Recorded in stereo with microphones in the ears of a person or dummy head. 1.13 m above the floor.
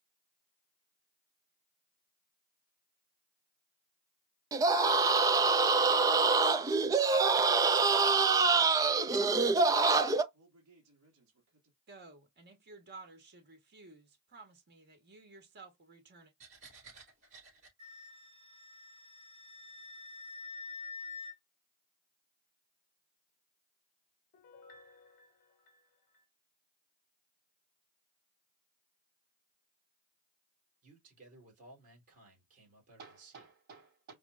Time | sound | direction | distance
4.5 | a scream | 15° right (ahead or behind) | 0.5 m
10.3 | a man speaking | 75° right (ahead or behind) | 1.7 m
11.9 | a woman speaking | 50° right (ahead or behind) | 1.3 m
16.4 | breathing | 40° right (ahead or behind) | 3.5 m
17.8 | a flute | 20° right (ahead or behind) | 3 m
24.3 | a piano | 35° left (ahead or behind) | 1.0 m
30.8 | a man speaking | 40° right (ahead or behind) | 3 m
33.0 | hammering | 50° right (ahead or behind) | 3.5 m